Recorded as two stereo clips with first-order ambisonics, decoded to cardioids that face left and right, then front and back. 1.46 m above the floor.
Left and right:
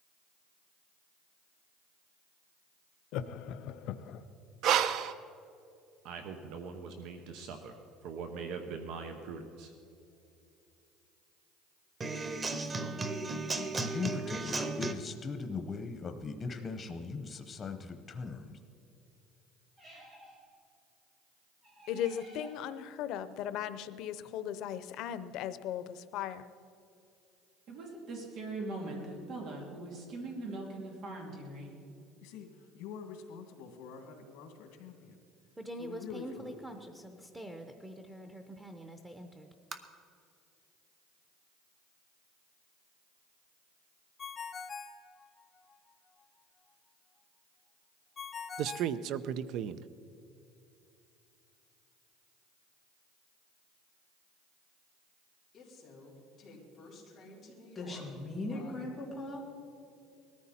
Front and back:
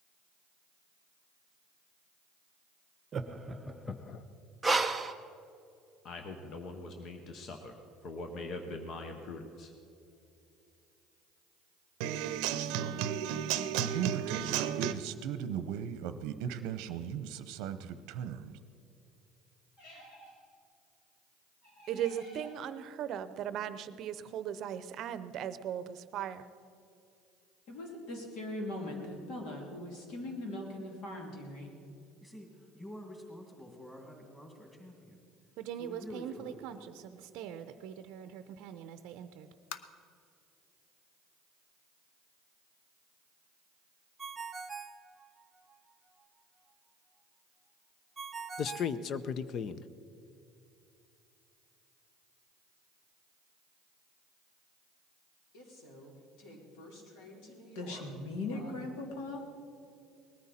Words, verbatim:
I hope no one was made to suffer for what may have been my imprudence. It stood in the way of the international use of scientific terms. It is a thing unheard of that a man should be as cold as ice and as bold as fire. It was at this very moment that Bella, who was skimming the milk in the farm dairy... You see, you are responsible for our having lost our champion. Virginia was painfully conscious of the stare that greeted her and her companion as they entered. The streets are pretty clean. If so, take first train to New York. Does she mean it, Grandpapa?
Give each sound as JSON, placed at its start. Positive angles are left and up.
{"t": 3.1, "sound": "laughter", "azimuth_deg": 115, "distance_m": 0.7}
{"t": 4.6, "sound": "breathing", "azimuth_deg": -100, "distance_m": 0.5}
{"t": 6.0, "sound": "a man speaking", "azimuth_deg": -55, "distance_m": 1.0}
{"t": 12.0, "sound": "a guitar", "azimuth_deg": -165, "distance_m": 0.7}
{"t": 13.9, "sound": "a man speaking", "azimuth_deg": 160, "distance_m": 0.7}
{"t": 19.8, "sound": "a squeak", "azimuth_deg": -30, "distance_m": 4.0}
{"t": 21.9, "sound": "a woman speaking", "azimuth_deg": 130, "distance_m": 0.6}
{"t": 27.7, "sound": "a woman speaking", "azimuth_deg": -40, "distance_m": 3.0}
{"t": 32.2, "sound": "a man speaking", "azimuth_deg": 80, "distance_m": 2.5}
{"t": 35.6, "sound": "a woman speaking", "azimuth_deg": -170, "distance_m": 0.6}
{"t": 39.7, "sound": "tapping", "azimuth_deg": -25, "distance_m": 0.7}
{"t": 44.2, "sound": "a ringtone", "azimuth_deg": 125, "distance_m": 0.5}
{"t": 48.6, "sound": "a man speaking", "azimuth_deg": -55, "distance_m": 0.5}
{"t": 55.5, "sound": "a woman speaking", "azimuth_deg": 25, "distance_m": 4.0}
{"t": 57.8, "sound": "a woman speaking", "azimuth_deg": 5, "distance_m": 2.5}